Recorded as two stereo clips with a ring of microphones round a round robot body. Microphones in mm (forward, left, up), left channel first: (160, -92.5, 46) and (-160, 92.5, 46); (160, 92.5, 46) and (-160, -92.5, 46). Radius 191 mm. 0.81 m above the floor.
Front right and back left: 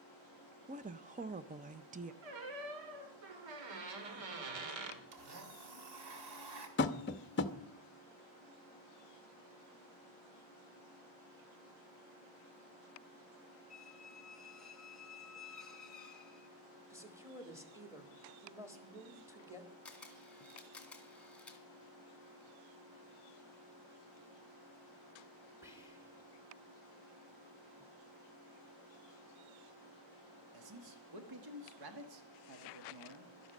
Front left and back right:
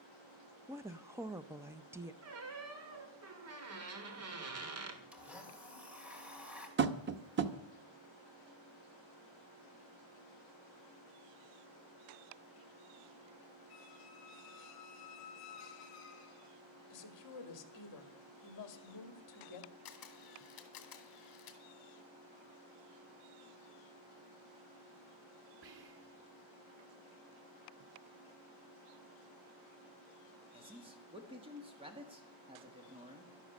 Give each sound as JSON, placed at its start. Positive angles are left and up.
{"t": 0.7, "sound": "a woman speaking", "azimuth_deg": 140, "distance_m": 0.6}
{"t": 2.2, "sound": "a squeak", "azimuth_deg": 160, "distance_m": 2.0}
{"t": 5.1, "sound": "a blender", "azimuth_deg": 125, "distance_m": 2.5}
{"t": 6.8, "sound": "tapping", "azimuth_deg": -90, "distance_m": 0.8}
{"t": 13.7, "sound": "a squeak", "azimuth_deg": 60, "distance_m": 1.7}
{"t": 16.9, "sound": "a woman speaking", "azimuth_deg": 70, "distance_m": 2.0}
{"t": 19.9, "sound": "a camera shutter", "azimuth_deg": 55, "distance_m": 2.0}
{"t": 25.6, "sound": "whispering", "azimuth_deg": -125, "distance_m": 3.0}
{"t": 30.5, "sound": "a man speaking", "azimuth_deg": 135, "distance_m": 1.8}